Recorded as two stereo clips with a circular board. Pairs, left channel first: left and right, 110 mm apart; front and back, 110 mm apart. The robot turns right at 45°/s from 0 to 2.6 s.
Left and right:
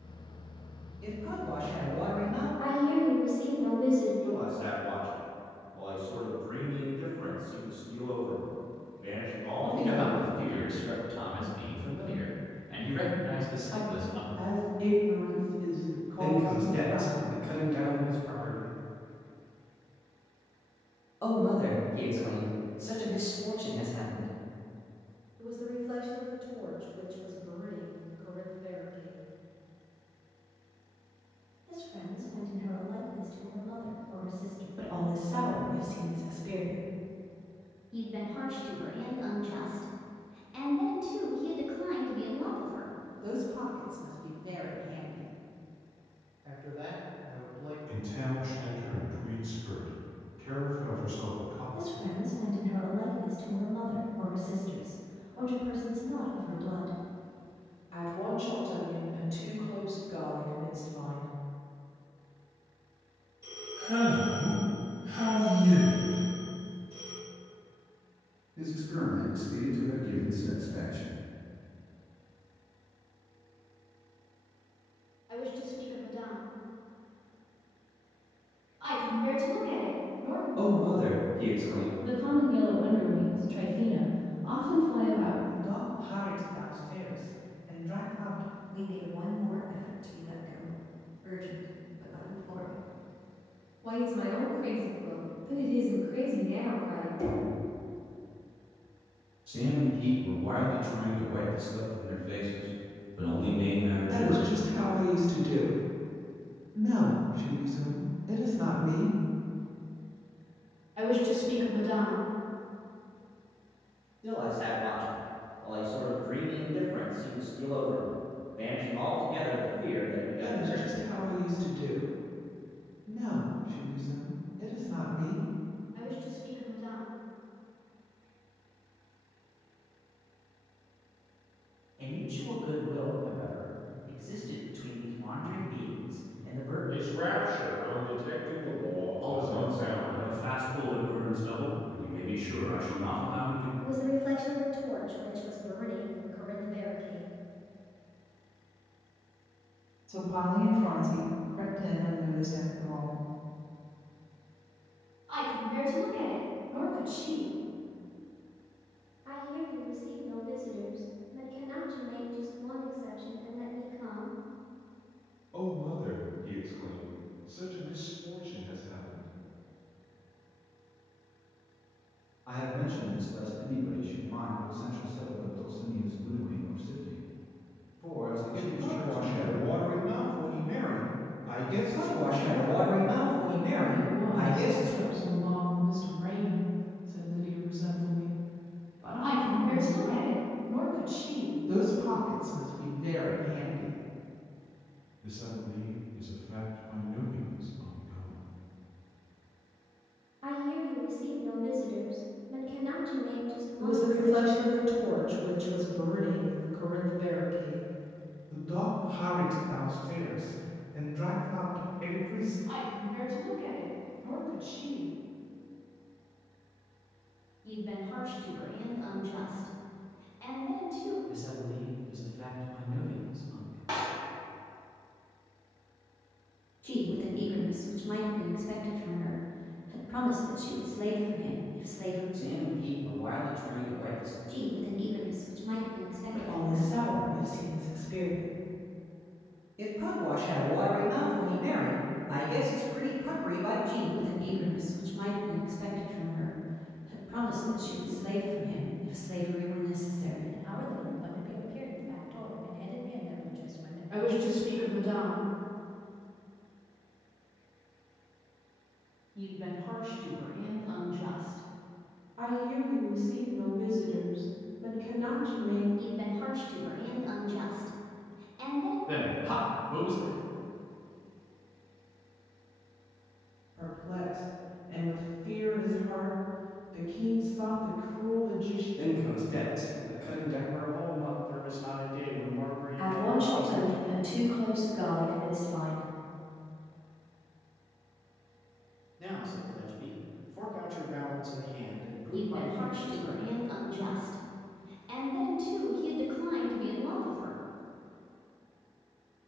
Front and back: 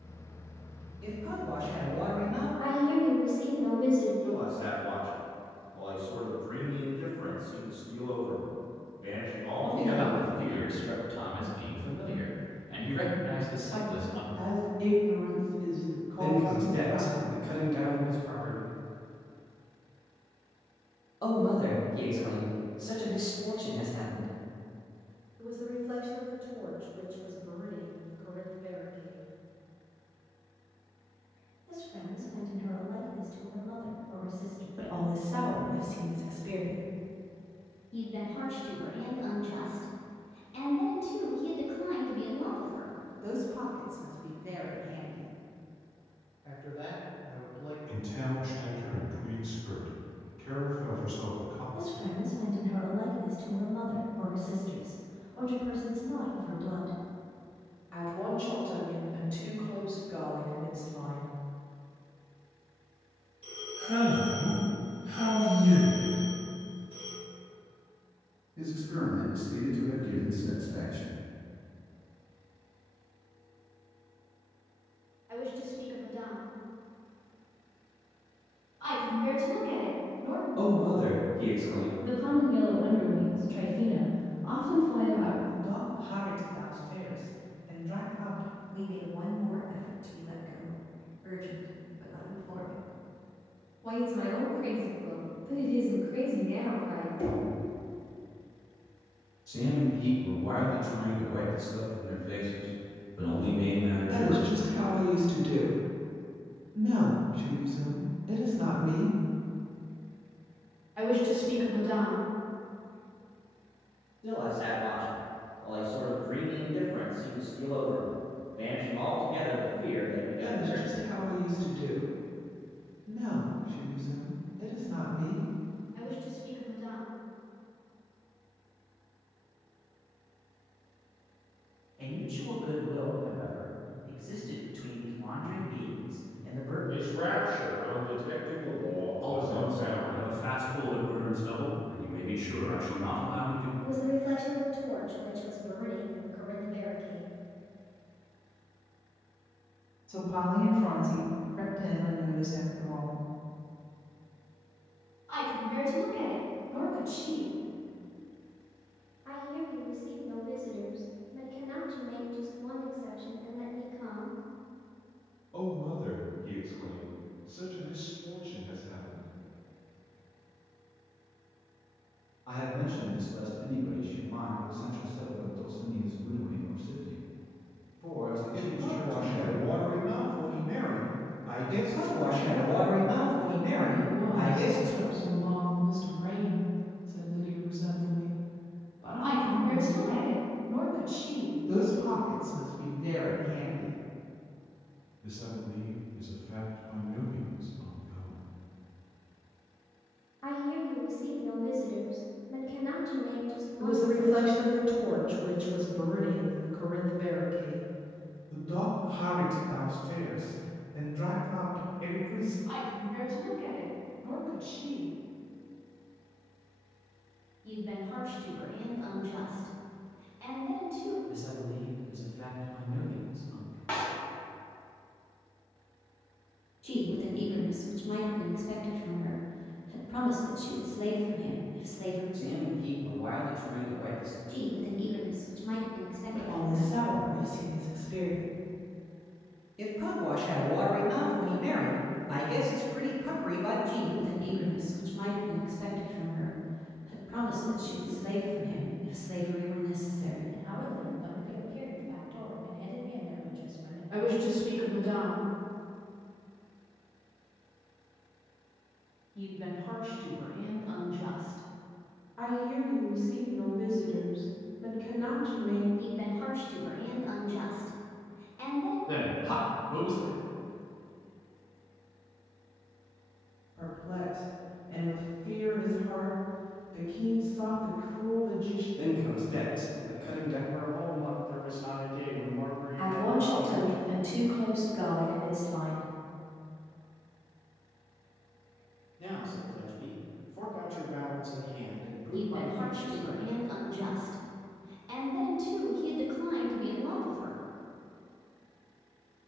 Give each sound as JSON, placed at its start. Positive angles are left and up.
{"t": 1.0, "sound": "a man speaking", "azimuth_deg": -145, "distance_m": 1.3}
{"t": 2.6, "sound": "a woman speaking", "azimuth_deg": 45, "distance_m": 0.7}
{"t": 4.2, "sound": "a man speaking", "azimuth_deg": 45, "distance_m": 0.8}
{"t": 9.6, "sound": "a man speaking", "azimuth_deg": 5, "distance_m": 0.8}
{"t": 14.4, "sound": "a woman speaking", "azimuth_deg": -130, "distance_m": 0.8}
{"t": 16.2, "sound": "a man speaking", "azimuth_deg": -165, "distance_m": 0.7}
{"t": 21.2, "sound": "a man speaking", "azimuth_deg": 30, "distance_m": 0.6}
{"t": 25.4, "sound": "a woman speaking", "azimuth_deg": -110, "distance_m": 0.6}
{"t": 31.7, "sound": "a woman speaking", "azimuth_deg": -60, "distance_m": 1.4}
{"t": 34.8, "sound": "a woman speaking", "azimuth_deg": -130, "distance_m": 0.7}
{"t": 37.9, "sound": "a woman speaking", "azimuth_deg": -5, "distance_m": 0.5}
{"t": 43.2, "sound": "a woman speaking", "azimuth_deg": -120, "distance_m": 0.5}
{"t": 46.4, "sound": "a man speaking", "azimuth_deg": -40, "distance_m": 0.8}
{"t": 47.9, "sound": "a man speaking", "azimuth_deg": -75, "distance_m": 1.1}
{"t": 51.7, "sound": "a woman speaking", "azimuth_deg": -50, "distance_m": 1.4}
{"t": 57.9, "sound": "a woman speaking", "azimuth_deg": 80, "distance_m": 0.6}
{"t": 63.4, "sound": "a man speaking", "azimuth_deg": -30, "distance_m": 1.1}
{"t": 68.6, "sound": "a man speaking", "azimuth_deg": -120, "distance_m": 1.4}
{"t": 75.3, "sound": "a woman speaking", "azimuth_deg": 115, "distance_m": 0.5}
{"t": 78.8, "sound": "a woman speaking", "azimuth_deg": -50, "distance_m": 1.4}
{"t": 80.6, "sound": "a man speaking", "azimuth_deg": -40, "distance_m": 0.6}
{"t": 82.0, "sound": "a woman speaking", "azimuth_deg": -65, "distance_m": 1.1}
{"t": 85.5, "sound": "a man speaking", "azimuth_deg": 15, "distance_m": 1.1}
{"t": 88.7, "sound": "a woman speaking", "azimuth_deg": -65, "distance_m": 1.4}
{"t": 93.8, "sound": "a woman speaking", "azimuth_deg": -70, "distance_m": 1.5}
{"t": 97.2, "sound": "knocking", "azimuth_deg": 35, "distance_m": 0.6}
{"t": 99.5, "sound": "a man speaking", "azimuth_deg": -55, "distance_m": 1.5}
{"t": 104.1, "sound": "a woman speaking", "azimuth_deg": -150, "distance_m": 0.5}
{"t": 111.0, "sound": "a woman speaking", "azimuth_deg": -100, "distance_m": 0.8}
{"t": 114.2, "sound": "a man speaking", "azimuth_deg": 10, "distance_m": 0.5}
{"t": 120.4, "sound": "a woman speaking", "azimuth_deg": -135, "distance_m": 1.1}
{"t": 125.9, "sound": "a woman speaking", "azimuth_deg": -65, "distance_m": 1.5}
{"t": 132.0, "sound": "a man speaking", "azimuth_deg": -95, "distance_m": 1.2}
{"t": 136.9, "sound": "a man speaking", "azimuth_deg": 35, "distance_m": 0.9}
{"t": 139.2, "sound": "a man speaking", "azimuth_deg": -60, "distance_m": 0.9}
{"t": 143.8, "sound": "a woman speaking", "azimuth_deg": -5, "distance_m": 0.8}
{"t": 150.1, "sound": "a woman speaking", "azimuth_deg": -80, "distance_m": 0.8}
{"t": 155.3, "sound": "a woman speaking", "azimuth_deg": -60, "distance_m": 1.4}
{"t": 159.2, "sound": "a woman speaking", "azimuth_deg": -90, "distance_m": 1.0}
{"t": 165.5, "sound": "a man speaking", "azimuth_deg": -25, "distance_m": 1.0}
{"t": 172.5, "sound": "a man speaking", "azimuth_deg": 20, "distance_m": 0.9}
{"t": 178.5, "sound": "a man speaking", "azimuth_deg": 80, "distance_m": 0.7}
{"t": 181.7, "sound": "a man speaking", "azimuth_deg": -50, "distance_m": 1.3}
{"t": 183.9, "sound": "a woman speaking", "azimuth_deg": -20, "distance_m": 1.0}
{"t": 189.2, "sound": "a woman speaking", "azimuth_deg": -60, "distance_m": 1.6}
{"t": 191.7, "sound": "a woman speaking", "azimuth_deg": -55, "distance_m": 1.6}
{"t": 195.2, "sound": "a man speaking", "azimuth_deg": -60, "distance_m": 1.4}
{"t": 200.4, "sound": "a woman speaking", "azimuth_deg": -60, "distance_m": 0.7}
{"t": 203.8, "sound": "a woman speaking", "azimuth_deg": -100, "distance_m": 0.6}
{"t": 208.5, "sound": "a man speaking", "azimuth_deg": 5, "distance_m": 1.1}
{"t": 212.7, "sound": "a woman speaking", "azimuth_deg": -80, "distance_m": 1.1}
{"t": 217.6, "sound": "a woman speaking", "azimuth_deg": 135, "distance_m": 0.7}
{"t": 221.3, "sound": "a man speaking", "azimuth_deg": -15, "distance_m": 0.5}
{"t": 223.9, "sound": "a snare drum", "azimuth_deg": -70, "distance_m": 0.7}
{"t": 226.8, "sound": "a woman speaking", "azimuth_deg": 15, "distance_m": 0.6}
{"t": 232.3, "sound": "a man speaking", "azimuth_deg": 50, "distance_m": 0.7}
{"t": 234.5, "sound": "a woman speaking", "azimuth_deg": -75, "distance_m": 0.7}
{"t": 236.3, "sound": "a woman speaking", "azimuth_deg": 20, "distance_m": 1.0}
{"t": 239.8, "sound": "a man speaking", "azimuth_deg": -90, "distance_m": 0.5}
{"t": 243.8, "sound": "a woman speaking", "azimuth_deg": -65, "distance_m": 1.4}
{"t": 250.5, "sound": "a woman speaking", "azimuth_deg": 180, "distance_m": 0.7}
{"t": 254.1, "sound": "a woman speaking", "azimuth_deg": -140, "distance_m": 0.9}
{"t": 259.4, "sound": "a woman speaking", "azimuth_deg": -45, "distance_m": 0.8}
{"t": 262.4, "sound": "a woman speaking", "azimuth_deg": -85, "distance_m": 1.1}
{"t": 266.0, "sound": "a woman speaking", "azimuth_deg": -55, "distance_m": 0.5}
{"t": 269.1, "sound": "a man speaking", "azimuth_deg": -25, "distance_m": 0.7}
{"t": 273.8, "sound": "a woman speaking", "azimuth_deg": -70, "distance_m": 1.0}
{"t": 279.0, "sound": "a man speaking", "azimuth_deg": 35, "distance_m": 0.9}
{"t": 280.7, "sound": "a man speaking", "azimuth_deg": 30, "distance_m": 1.2}
{"t": 283.0, "sound": "a woman speaking", "azimuth_deg": -70, "distance_m": 1.5}
{"t": 289.2, "sound": "a man speaking", "azimuth_deg": 0, "distance_m": 0.8}
{"t": 292.3, "sound": "a woman speaking", "azimuth_deg": -130, "distance_m": 0.6}